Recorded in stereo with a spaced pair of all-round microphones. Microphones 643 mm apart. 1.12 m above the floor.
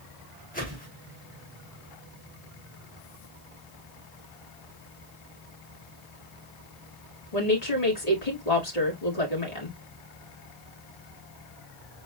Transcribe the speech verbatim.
When nature makes a pink lobster look like a man.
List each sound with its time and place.
0.5 s a whoosh: 15° left (ahead or behind), 3 m
7.3 s a woman speaking: 90° left, 2.5 m